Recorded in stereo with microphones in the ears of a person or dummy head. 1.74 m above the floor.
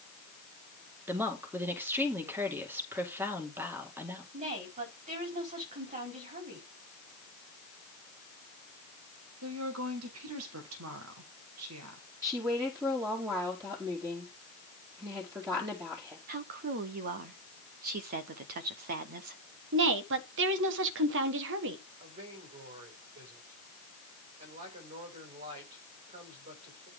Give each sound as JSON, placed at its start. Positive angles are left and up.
{"t": 1.1, "sound": "a woman speaking", "side_deg": -10, "distance_m": 2.0}
{"t": 4.3, "sound": "a woman speaking", "side_deg": -45, "distance_m": 5.0}
{"t": 9.4, "sound": "a woman speaking", "side_deg": -80, "distance_m": 1.7}
{"t": 12.2, "sound": "a woman speaking", "side_deg": -15, "distance_m": 2.5}
{"t": 16.3, "sound": "a woman speaking", "side_deg": -45, "distance_m": 0.6}
{"t": 19.7, "sound": "a woman speaking", "side_deg": -60, "distance_m": 1.2}
{"t": 22.0, "sound": "a man speaking", "side_deg": -50, "distance_m": 5.0}